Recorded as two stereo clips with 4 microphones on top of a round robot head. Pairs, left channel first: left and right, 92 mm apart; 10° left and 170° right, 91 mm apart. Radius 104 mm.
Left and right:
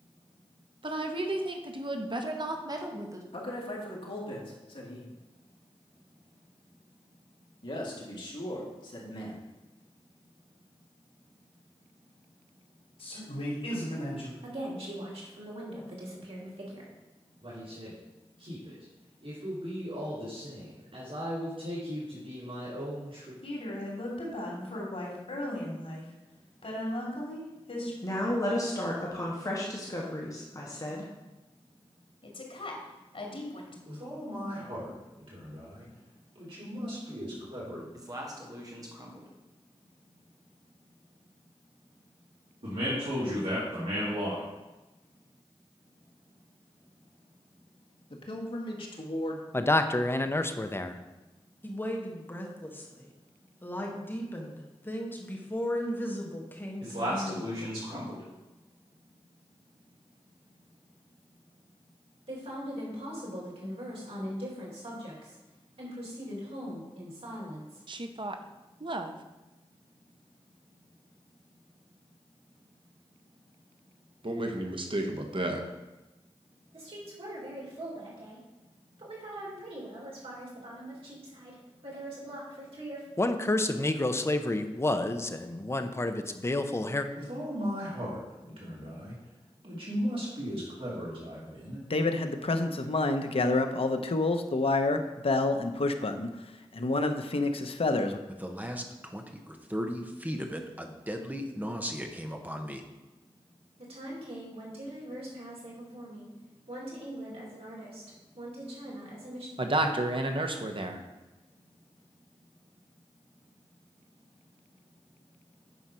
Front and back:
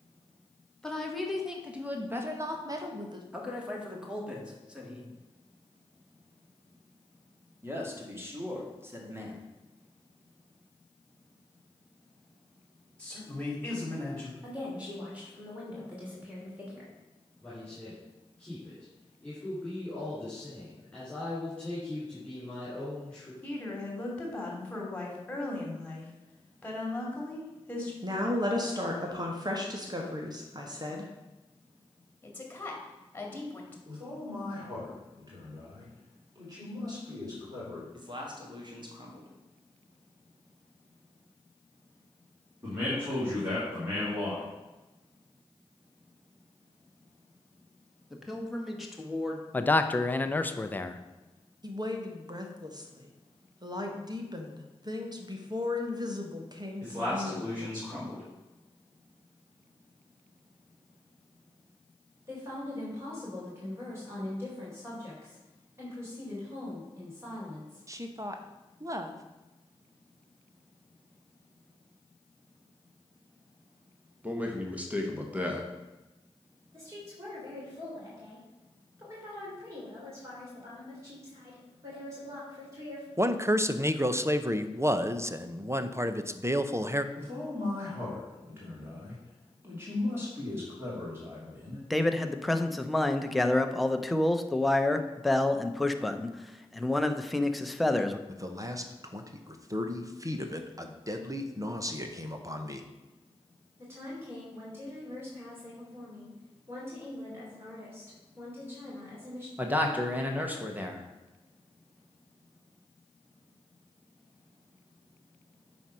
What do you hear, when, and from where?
0.8 s a woman speaking: 75° right, 1.3 m; by 3.2 s 145° right, 1.1 m
3.3 s a man speaking: 110° left, 2.5 m
7.6 s a man speaking: 125° left, 2 m
13.0 s a man speaking: 85° left, 2.5 m
14.4 s a woman speaking: 95° right, 3 m
17.4 s a man speaking: 70° right, 4 m
23.4 s a woman speaking: 85° left, 3 m
28.0 s a woman speaking: 145° left, 1.3 m
32.2 s a woman speaking: 75° left, 2.5 m
33.9 s a man speaking: 120° right, 4.5 m
37.9 s a man speaking: 140° right, 2 m
42.6 s a man speaking: 105° right, 3 m
48.1 s a woman speaking: 100° left, 1.9 m
49.5 s a man speaking: 60° left, 0.7 m
51.6 s a woman speaking: 155° left, 1.5 m
56.8 s a man speaking: 110° right, 4.5 m
62.3 s a woman speaking: 105° right, 4 m
67.9 s a woman speaking: 120° right, 0.8 m
74.2 s a man speaking: 100° right, 1.3 m
76.7 s a woman speaking: 110° right, 3.5 m
83.2 s a man speaking: 140° left, 0.7 m
87.1 s a man speaking: 105° right, 3 m
91.9 s a man speaking: 100° left, 0.8 m
98.3 s a man speaking: 155° right, 1.1 m
103.8 s a woman speaking: 105° right, 3 m
109.6 s a man speaking: 100° right, 1.1 m